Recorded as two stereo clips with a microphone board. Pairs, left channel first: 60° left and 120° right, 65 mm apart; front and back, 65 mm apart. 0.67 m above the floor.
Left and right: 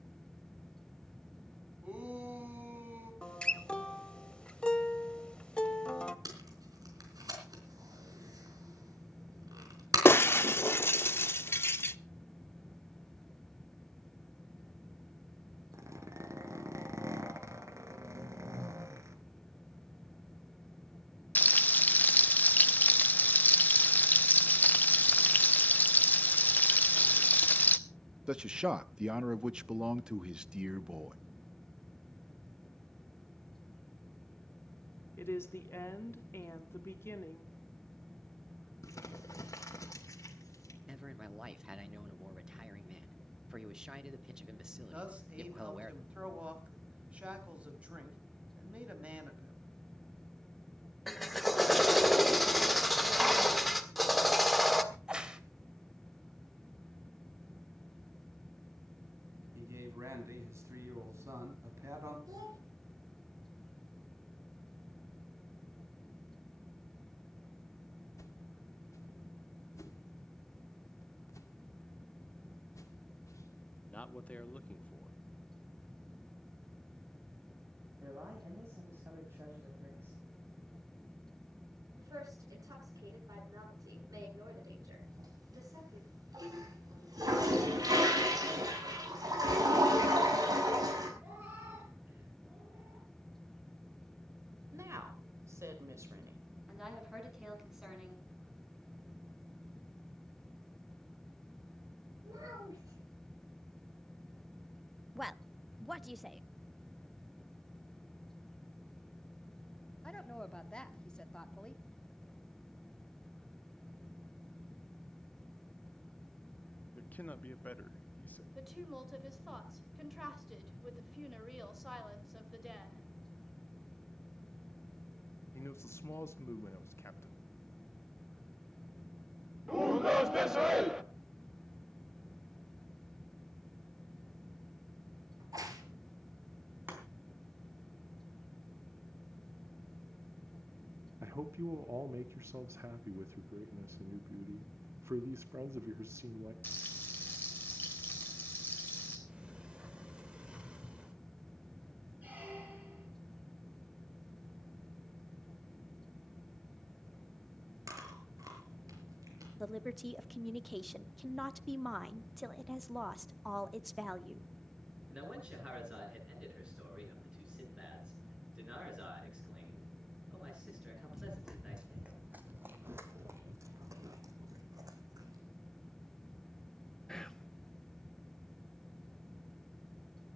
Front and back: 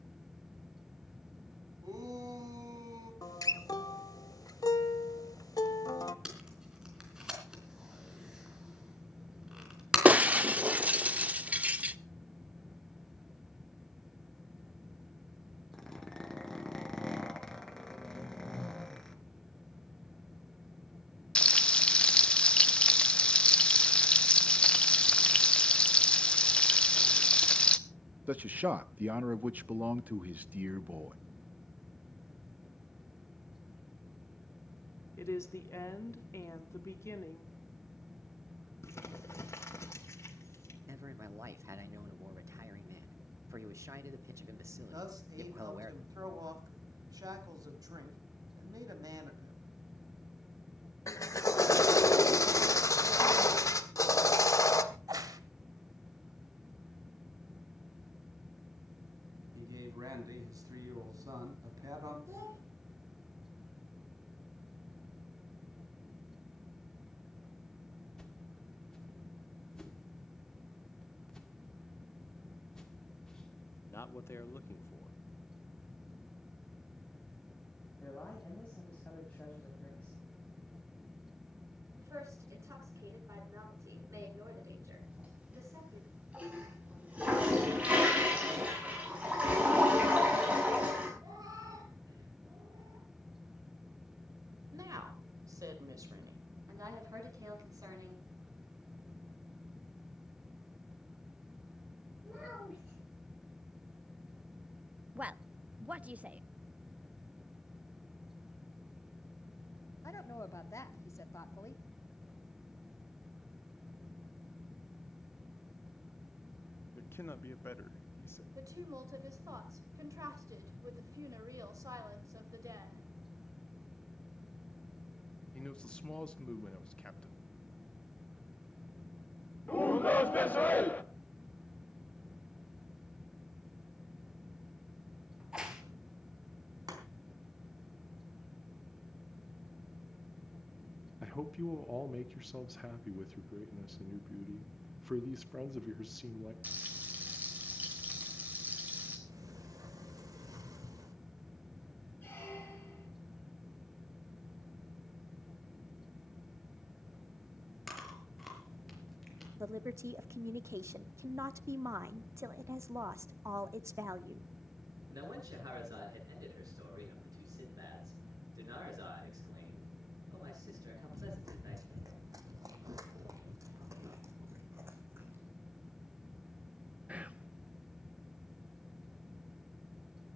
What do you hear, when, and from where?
1.8 s a shout: 170° left, 4.5 m; by 3.1 s 175° right, 4.5 m
3.2 s a guitar: 10° right, 0.9 m
6.2 s tape being pulled: 100° right, 4.5 m
10.1 s breaking glass: 115° left, 0.5 m
15.7 s a zipper: 85° right, 1.6 m
21.4 s frying: 50° left, 0.8 m
28.3 s a man speaking: straight behind, 0.6 m
35.2 s a woman speaking: 25° left, 1.8 m
38.8 s crumpling: 35° left, 2.5 m
40.9 s a man speaking: 165° left, 1.1 m
44.9 s a man speaking: 170° left, 3.5 m
51.1 s a drill: 30° right, 1.3 m
54.9 s a crack: 165° left, 1.3 m
59.5 s a man speaking: 160° right, 5 m
62.3 s a child speaking: 135° right, 6.5 m
68.2 s a whoosh: 80° left, 1.9 m
73.9 s a man speaking: 5° left, 0.9 m
78.0 s a man speaking: 70° right, 4.5 m
82.0 s a woman speaking: 140° right, 9 m
85.0 s a toilet flushing: 110° right, 6.5 m
91.2 s a cat meowing: 175° right, 9 m
94.7 s a woman speaking: 160° right, 3 m
96.7 s a woman speaking: 160° left, 6.5 m
102.2 s a child speaking: 95° right, 8.5 m
105.2 s a woman speaking: 155° left, 0.5 m
110.0 s a woman speaking: 10° right, 1.5 m
117.0 s a man speaking: 15° left, 0.8 m
118.5 s a woman speaking: 155° left, 3 m
125.5 s a man speaking: 65° left, 0.8 m
129.7 s a shout: 40° right, 0.9 m
135.4 s a crack: 105° right, 2.5 m
136.9 s chopping: 175° right, 4 m
141.2 s a man speaking: 95° right, 1.2 m
146.6 s frying: 120° left, 3.5 m
149.3 s a sliding door: 170° left, 2 m
152.2 s a squeak: 55° right, 5 m
157.9 s chewing: 90° right, 5 m
159.6 s a woman speaking: 150° left, 0.9 m
165.1 s a man speaking: 170° left, 9.5 m
171.1 s running footsteps: 155° left, 2 m; by 175.5 s 125° right, 2.5 m
177.1 s whispering: 135° left, 0.7 m